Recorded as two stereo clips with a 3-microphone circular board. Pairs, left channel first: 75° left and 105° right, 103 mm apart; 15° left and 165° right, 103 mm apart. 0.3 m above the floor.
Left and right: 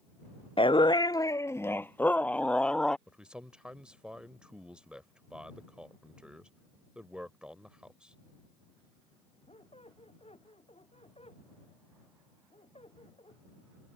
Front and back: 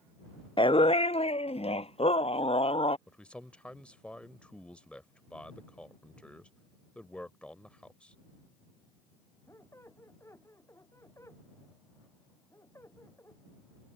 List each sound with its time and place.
0.6 s a dog barking: 50° left; by 3.0 s 10° right
3.1 s a man speaking: 40° right
9.5 s a squeak: 75° left